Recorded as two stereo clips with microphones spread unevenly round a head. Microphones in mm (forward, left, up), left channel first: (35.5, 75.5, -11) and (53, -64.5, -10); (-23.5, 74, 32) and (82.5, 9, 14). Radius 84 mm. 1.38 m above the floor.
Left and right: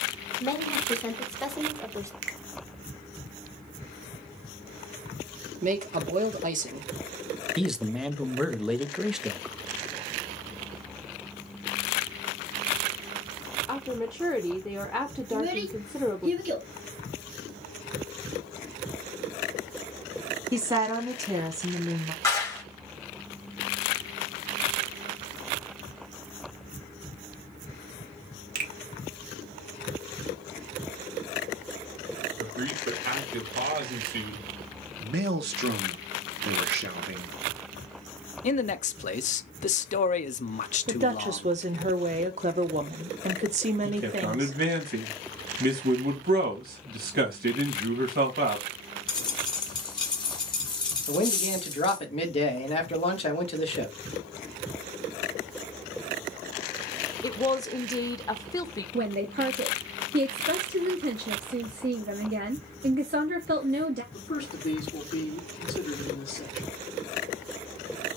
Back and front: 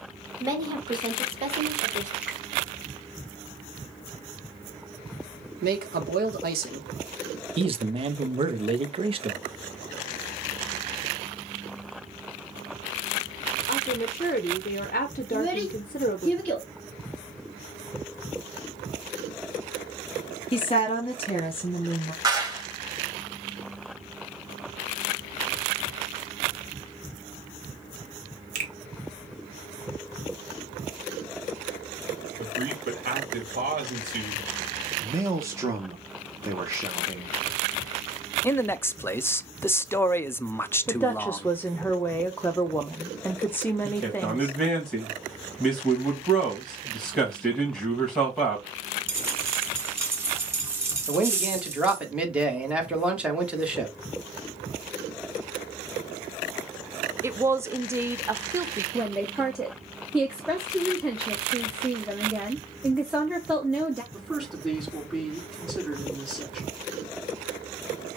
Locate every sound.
0.4 s a woman speaking: 30° left, 1.9 m; by 2.1 s 15° right, 1.2 m
2.2 s a finger snap: 115° right, 0.6 m
5.6 s a man speaking: 55° right, 1.2 m
7.6 s a man speaking: 5° left, 0.9 m
13.7 s a woman speaking: 170° right, 0.6 m
15.3 s a child speaking: 130° right, 2 m
20.5 s a woman speaking: 155° right, 1.1 m
22.2 s a clap: 30° left, 2 m
28.6 s a finger snap: 70° right, 1.5 m
32.4 s a man speaking: 75° right, 1.8 m
35.0 s a man speaking: 105° right, 1.1 m
38.4 s a man speaking: 75° left, 0.6 m
40.9 s a woman speaking: 135° right, 0.6 m
43.8 s a man speaking: 125° right, 2 m
49.1 s a dropped coin: 40° left, 2.5 m
51.1 s a man speaking: 50° left, 1.8 m
57.2 s a woman speaking: 30° left, 0.8 m
58.9 s a woman speaking: 120° right, 0.6 m
64.1 s a man speaking: 50° left, 3 m